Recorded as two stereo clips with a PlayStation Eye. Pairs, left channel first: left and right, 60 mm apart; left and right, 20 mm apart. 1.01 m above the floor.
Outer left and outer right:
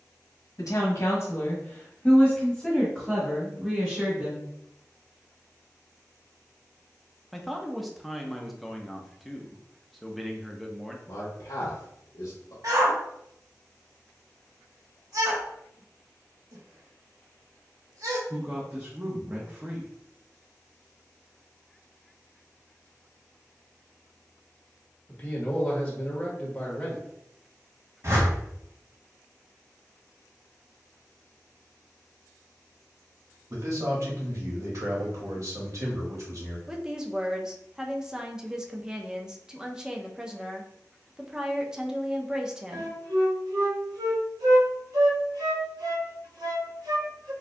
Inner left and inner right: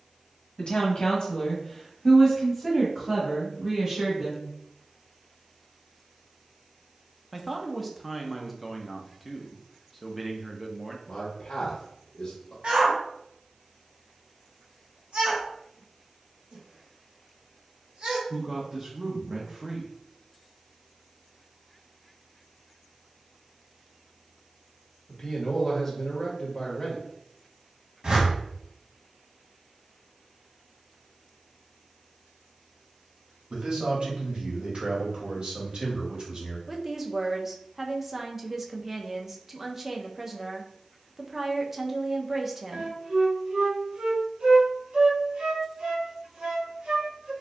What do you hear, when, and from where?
0.6 s a woman speaking: 60° left (ahead or behind), 1.0 m; by 4.5 s 25° right (ahead or behind), 2 m
7.3 s a man speaking: centre (ahead or behind), 0.6 m
11.1 s a man speaking: 65° left (ahead or behind), 1.1 m
12.6 s a shout: 65° right (ahead or behind), 1.1 m
18.3 s a woman speaking: 25° right (ahead or behind), 0.7 m
25.1 s a man speaking: 20° left (ahead or behind), 1.4 m
28.0 s a whoosh: 50° right (ahead or behind), 1.3 m
33.5 s a man speaking: 55° right (ahead or behind), 1.4 m
36.7 s a woman speaking: 10° right (ahead or behind), 0.6 m
42.7 s a flute: 85° right, 0.8 m